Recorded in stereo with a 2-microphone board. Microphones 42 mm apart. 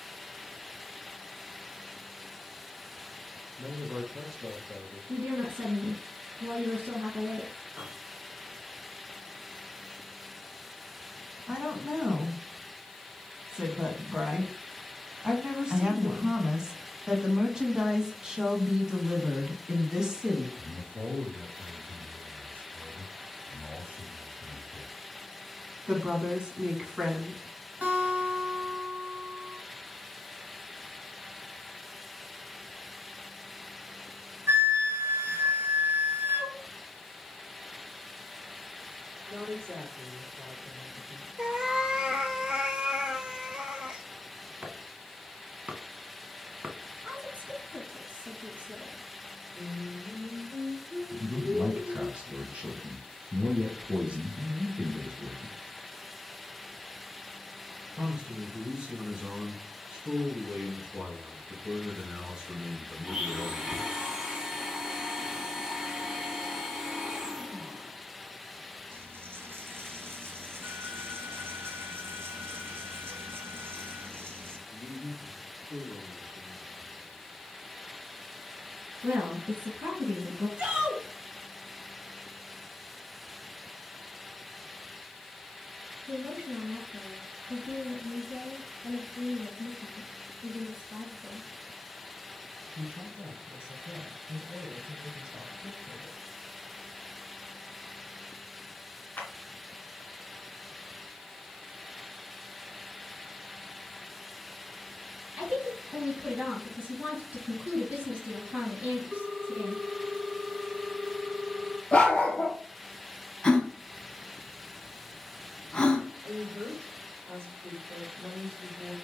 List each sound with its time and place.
3.6 s a man speaking: centre (ahead or behind), 1.7 m
5.1 s a woman speaking: 55° right (ahead or behind), 2.5 m
7.8 s a piano: 25° right (ahead or behind), 1.7 m
11.5 s a woman speaking: 20° right (ahead or behind), 1.3 m
15.7 s a woman speaking: 15° right (ahead or behind), 1.0 m
20.6 s a man speaking: 40° right (ahead or behind), 2.5 m
25.9 s a woman speaking: 20° right (ahead or behind), 1.6 m
27.8 s a guitar: 40° right (ahead or behind), 2 m
34.5 s a flute: 60° right (ahead or behind), 0.8 m
39.3 s a woman speaking: 60° right (ahead or behind), 2.5 m
41.4 s a cat meowing: 20° right (ahead or behind), 0.7 m
44.6 s chopping: 30° right (ahead or behind), 0.8 m
47.0 s a woman speaking: 35° right (ahead or behind), 1.8 m
49.5 s singing: 20° right (ahead or behind), 2.5 m
51.1 s a man speaking: 25° right (ahead or behind), 1.3 m
57.9 s a man speaking: 15° right (ahead or behind), 3.5 m
63.0 s a blender: 15° right (ahead or behind), 1.4 m
68.9 s a dropped coin: 65° right (ahead or behind), 0.9 m
74.7 s a man speaking: 10° right (ahead or behind), 2.5 m
79.0 s a woman speaking: 60° right (ahead or behind), 2.5 m
80.6 s a shout: 30° right (ahead or behind), 2.5 m
86.1 s a woman speaking: 10° right (ahead or behind), 3 m
92.8 s a man speaking: 20° right (ahead or behind), 3 m
99.2 s a clap: 45° left (ahead or behind), 1.4 m
105.4 s a woman speaking: 30° right (ahead or behind), 3 m
109.1 s a ringtone: 5° right (ahead or behind), 0.6 m
111.9 s a dog barking: 25° left (ahead or behind), 1.7 m
113.4 s a gasp: 20° left (ahead or behind), 1.0 m
116.2 s a woman speaking: 60° right (ahead or behind), 2.5 m